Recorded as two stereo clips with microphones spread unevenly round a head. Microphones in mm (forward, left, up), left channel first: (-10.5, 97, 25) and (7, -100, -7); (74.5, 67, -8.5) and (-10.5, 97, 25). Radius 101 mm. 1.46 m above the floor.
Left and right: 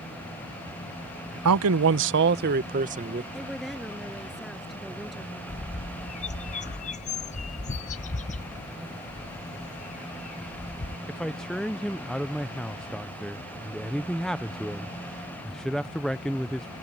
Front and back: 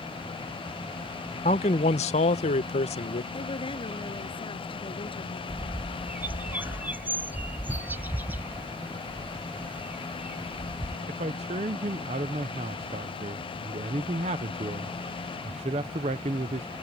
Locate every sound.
1.4 s a man speaking: 70° right; by 3.2 s 25° right
3.3 s a woman speaking: 5° left
5.5 s a bird: 120° left
11.1 s a man speaking: 175° right